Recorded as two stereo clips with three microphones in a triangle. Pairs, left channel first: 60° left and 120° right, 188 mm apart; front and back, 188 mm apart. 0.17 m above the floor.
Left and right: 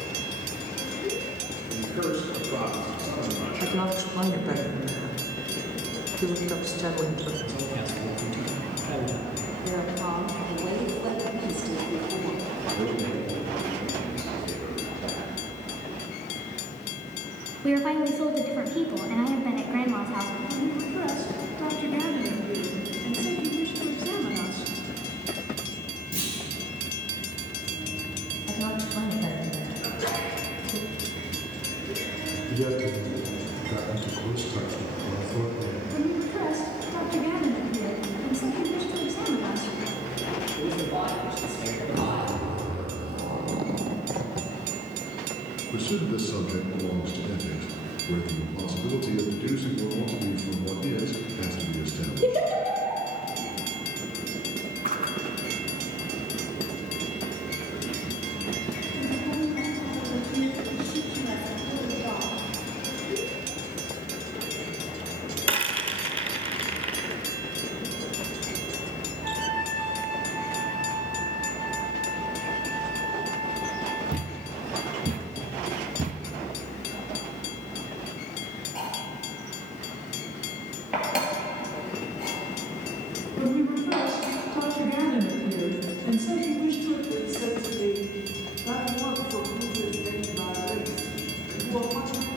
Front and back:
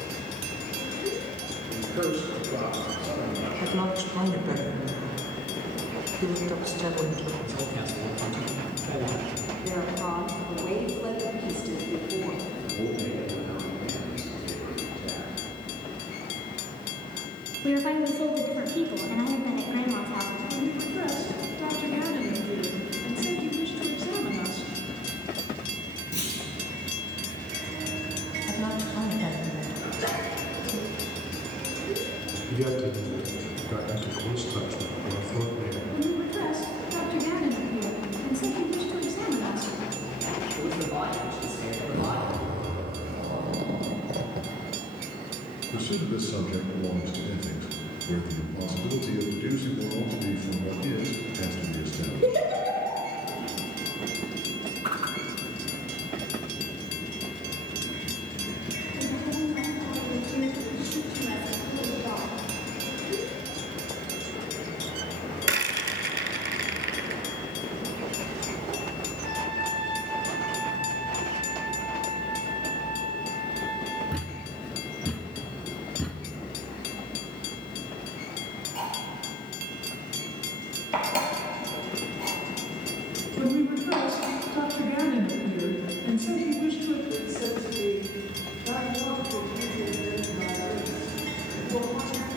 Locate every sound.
1.7 s a man speaking: 110° right, 3 m; by 4.6 s 145° right, 2.0 m
3.6 s a woman speaking: 145° right, 1.0 m
7.4 s a man speaking: 110° right, 1.8 m
9.6 s a woman speaking: 80° right, 1.4 m
12.7 s a man speaking: 55° right, 2.5 m
17.6 s a woman speaking: 35° right, 1.2 m
20.5 s a woman speaking: 15° right, 1.6 m
26.1 s a clunk: 25° left, 3 m
28.5 s a woman speaking: 65° left, 1.1 m
29.8 s a sneeze: 5° left, 2.5 m
32.5 s a man speaking: 95° right, 1.4 m
35.9 s a woman speaking: 50° right, 2.0 m
40.6 s a man speaking: 115° right, 1.3 m
41.9 s a zipper: 145° right, 1.3 m
45.7 s a man speaking: 5° left, 1.9 m
52.2 s a giggle: 165° right, 2 m
54.8 s a whoosh: 135° right, 0.6 m
59.0 s a woman speaking: 10° right, 3 m
65.5 s a rattle: 175° right, 0.6 m
69.2 s a trumpet: 90° right, 3 m
74.1 s a thud: 85° right, 0.6 m
78.8 s cutlery clinking: 35° right, 2.5 m
83.4 s a woman speaking: 20° left, 1.8 m
87.1 s a woman speaking: 5° right, 1.5 m